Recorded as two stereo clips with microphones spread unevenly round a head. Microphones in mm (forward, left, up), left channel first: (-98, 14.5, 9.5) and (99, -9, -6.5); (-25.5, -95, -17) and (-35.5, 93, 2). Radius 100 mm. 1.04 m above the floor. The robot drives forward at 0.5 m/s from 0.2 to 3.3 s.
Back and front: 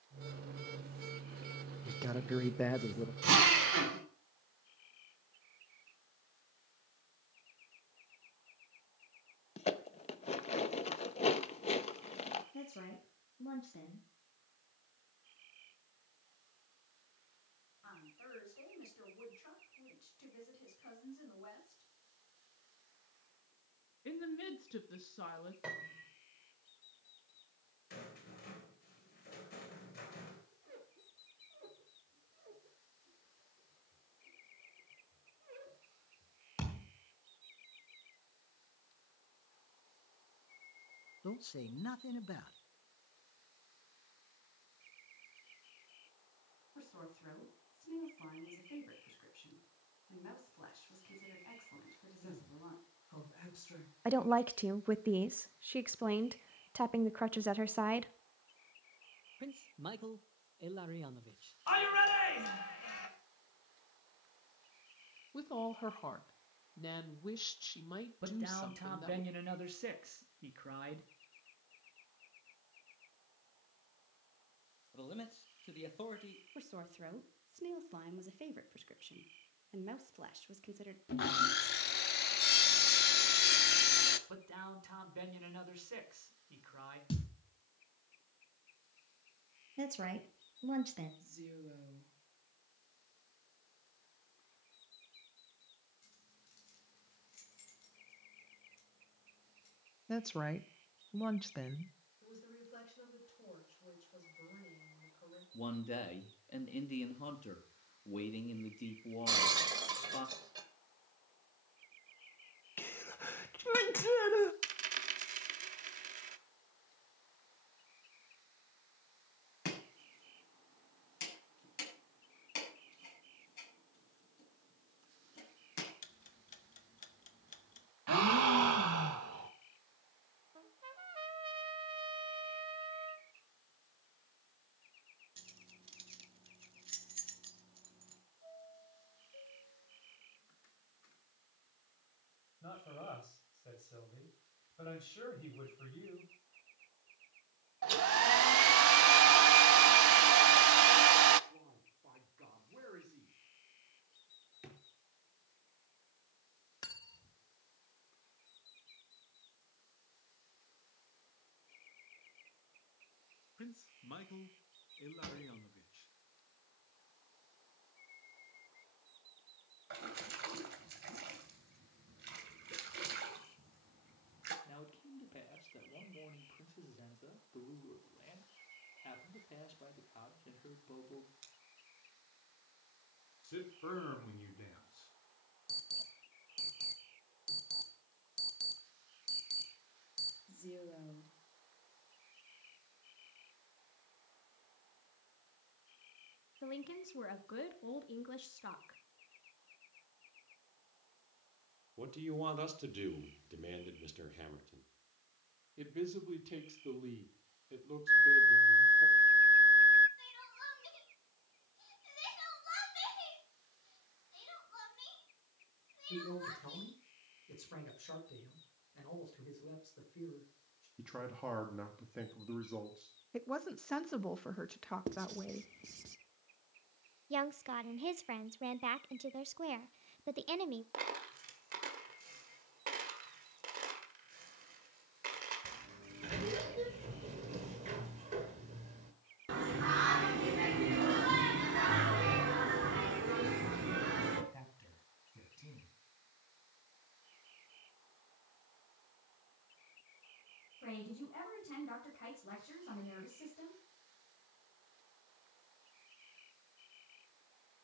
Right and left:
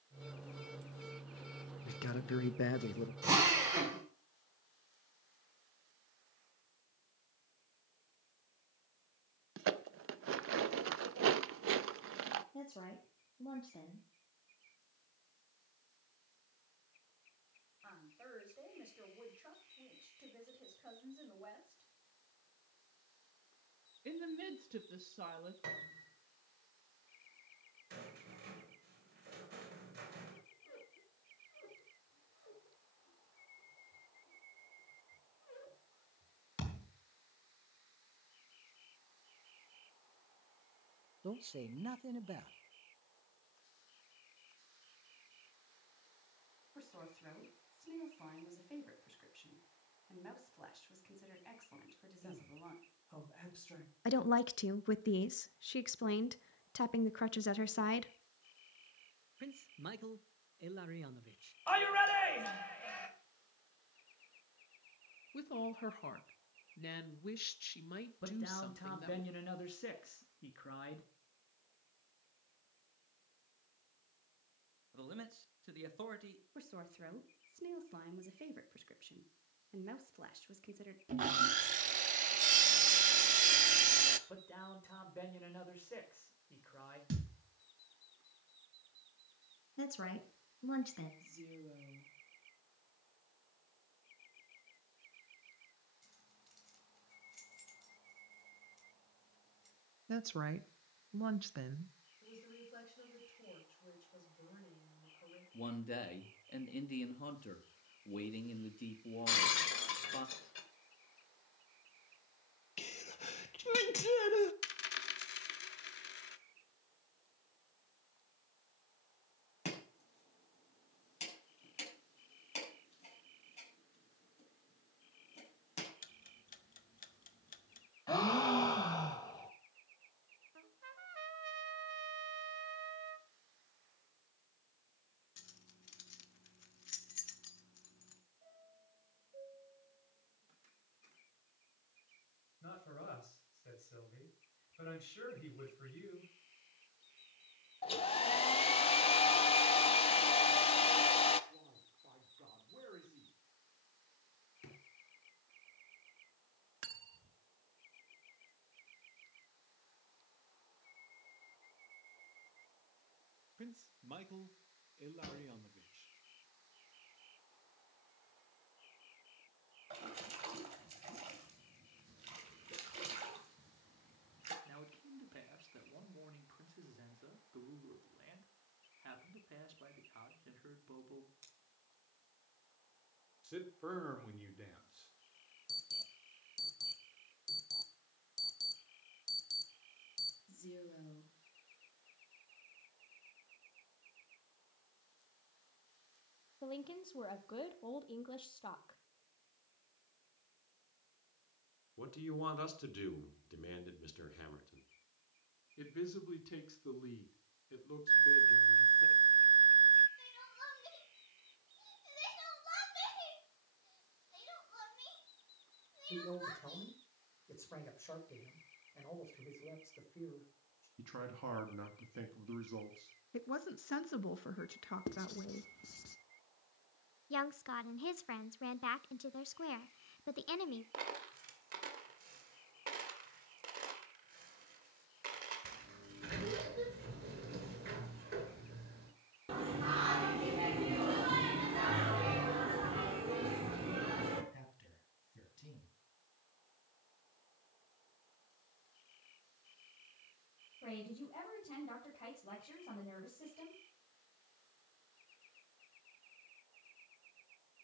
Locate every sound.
1.9 s a man speaking: 70° right, 0.8 m; by 3.1 s 120° right, 0.8 m
3.2 s a drill: 20° left, 4 m
9.6 s dishes clattering: 110° left, 0.6 m
12.5 s a woman speaking: 150° right, 2 m
17.8 s a woman speaking: 175° left, 6.5 m
24.1 s a woman speaking: 140° left, 1.2 m
25.6 s a piano: 80° left, 4 m
27.9 s a rattle: 130° left, 4 m
30.5 s a squeak: 50° right, 2.5 m
36.6 s a thud: 115° right, 5 m
41.2 s a man speaking: 155° left, 0.6 m
46.8 s a woman speaking: 175° right, 7 m
52.2 s a man speaking: 170° right, 7 m
54.0 s a woman speaking: 85° right, 0.7 m
59.4 s a man speaking: 55° left, 0.7 m
61.7 s a shout: 170° right, 4 m
65.3 s a woman speaking: 115° right, 1.1 m
68.2 s a man speaking: 50° right, 1.3 m
74.9 s a man speaking: 110° left, 1.7 m
76.5 s a woman speaking: 45° left, 1.4 m
81.1 s sawing: 135° left, 0.8 m
84.3 s a man speaking: 5° right, 3.5 m
87.1 s a thud: 110° left, 2.5 m
89.8 s a woman speaking: 60° right, 1.5 m
91.2 s a woman speaking: 35° left, 2.5 m
96.0 s keys jangling: straight behind, 5 m
100.1 s a woman speaking: 85° left, 0.6 m
102.2 s a woman speaking: 135° right, 8 m
105.5 s a man speaking: 130° right, 1.7 m
109.3 s breaking glass: 80° right, 1.2 m
112.8 s a sneeze: 105° right, 0.6 m
114.6 s a dropped coin: 55° right, 0.8 m
119.7 s chopping: 140° right, 7 m
126.0 s ticking: 135° right, 1.3 m
128.1 s a gasp: 15° right, 1.6 m
130.6 s a trumpet: 55° left, 1.0 m
135.4 s keys jangling: 70° right, 1.2 m
138.4 s a chime: 150° left, 3 m
142.6 s a man speaking: 120° right, 6.5 m
147.8 s a hair dryer: 20° right, 0.6 m
151.5 s a man speaking: 40° left, 3 m
154.6 s a drawer: 95° right, 4.5 m
156.8 s cutlery clinking: 105° left, 1.2 m
163.6 s a man speaking: 150° left, 1.5 m
165.2 s a pop: 35° right, 3 m
169.9 s a splash: 35° left, 2.5 m
174.7 s a man speaking: 115° left, 3 m
181.4 s scissors: 20° left, 3.5 m
183.4 s a man speaking: straight behind, 2.5 m
185.7 s an alarm: 100° right, 1.3 m
190.5 s a woman speaking: 105° right, 2.5 m
196.6 s a woman speaking: 150° right, 1.7 m
202.0 s a man speaking: 65° right, 2 m
205.8 s a man speaking: 65° right, 2.5 m
208.1 s a flute: 75° left, 0.6 m
210.2 s crying: 155° right, 7.5 m
216.1 s a man speaking: 165° right, 5 m
221.0 s a man speaking: 80° left, 1.9 m
223.3 s a woman speaking: 100° right, 1.1 m
225.1 s writing: 65° right, 0.5 m
227.3 s a woman speaking: 65° right, 0.5 m
230.9 s a dropped coin: 45° left, 2 m
235.6 s a sliding door: 50° left, 2 m
239.5 s singing: 30° left, 2 m
244.5 s a man speaking: 115° right, 6 m
250.8 s a woman speaking: 145° right, 5.5 m